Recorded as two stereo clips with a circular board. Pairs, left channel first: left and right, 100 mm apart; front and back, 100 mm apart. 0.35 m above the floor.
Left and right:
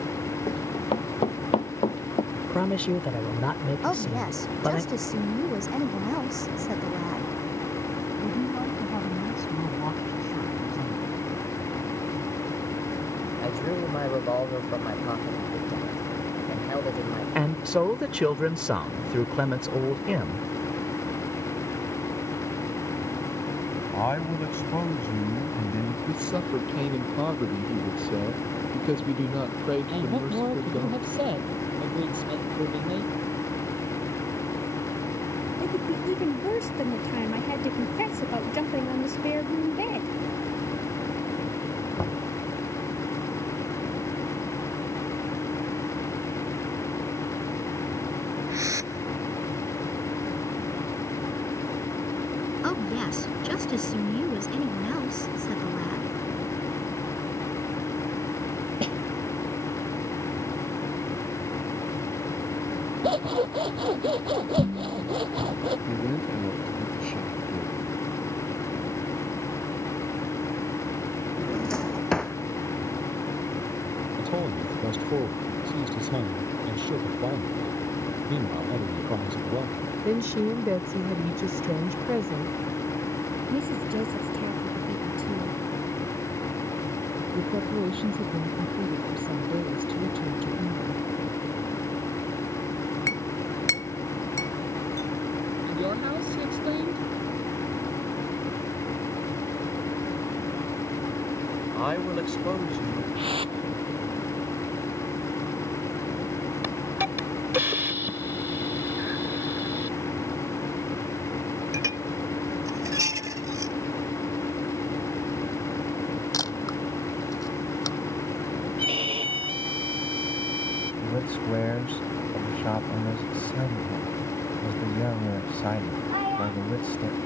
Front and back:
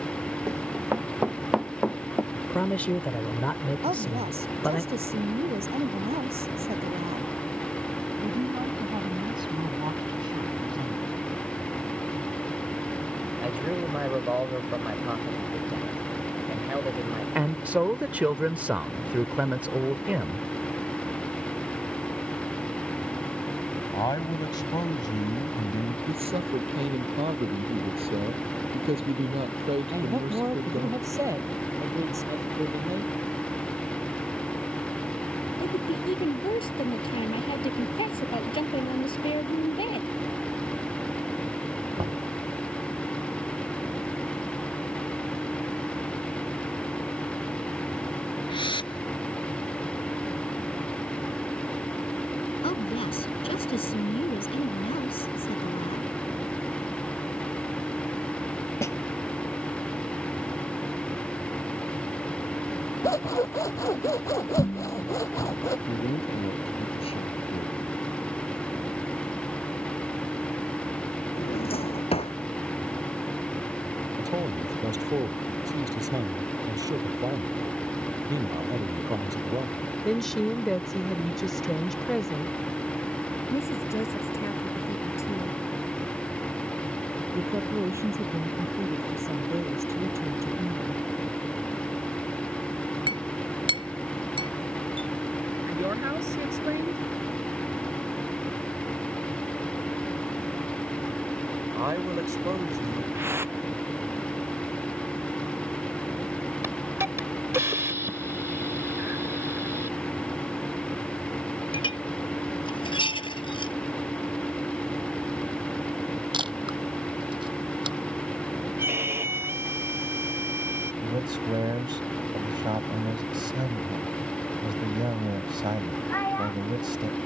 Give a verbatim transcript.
Promise you that I will not make a scene. Oh yes, but just I... as soon you as anyone else, said the lad. Would you like to have a nice little walk to church or something? I drew my revolver from my pocket and picked it up, and held it in my hand. And so the children sung through Clement's old hymn. I will expose you, condemned to suffer pain and poverty, he would say, because we do not pray for and the mercy of God. And what more could you have said? Agreed Smith approvingly. It would be even worse than the time I had to confess about jumping on the spare room bed. Oh yes, just as soon you as anyone else, said the lad. He went out at the shop door. A tall youth rushed forward, seized his hand, and shook it violently, meanwhile uttering cries of welcome. Then she and Betsy had each a strange present. Missus Joseph's taffy had beaten two. The preparations had been completed for some days to return to England. And your house? He exclaimed. I will expose you. The lit squares of the shop windows excited him, as the young are excited by the lit sta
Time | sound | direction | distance
0.5 | running footsteps | 120° left | ?
2.3 | a man speaking | 45° left | ?
3.8 | a woman speaking | 175° left | ?
8.2 | a woman speaking | 145° left | ?
13.4 | a man speaking | 115° left | ?
17.4 | a man speaking | 150° right | ?
23.9 | a man speaking | 30° left | ?
26.1 | a man speaking | 170° right | ?
29.9 | a man speaking | 125° right | ?
35.6 | a woman speaking | 30° left | ?
42.0 | knocking | 150° left | ?
48.5 | a whoosh | 35° right | ?
52.6 | a woman speaking | 10° left | ?
58.8 | a snare drum | 65° right | ?
63.0 | scissors | 60° right | ?
65.9 | a man speaking | 10° left | ?
71.3 | a drawer | 5° left | ?
74.2 | a man speaking | 130° right | ?
80.0 | a woman speaking | 85° right | ?
83.5 | a woman speaking | 60° right | ?
87.3 | a woman speaking | 120° right | ?
93.1 | a clink | 150° left | ?
95.7 | a woman speaking | 120° right | ?
101.7 | a man speaking | 165° left | ?
103.2 | a whoosh | 115° right | ?
106.6 | a hiss | 140° right | ?
111.7 | dishes clattering | 30° right | ?
116.3 | a camera shutter | 145° left | ?
118.8 | a violin | 115° right | ?
121.0 | a man speaking | 160° left | ?
126.1 | a child speaking | 65° right | ?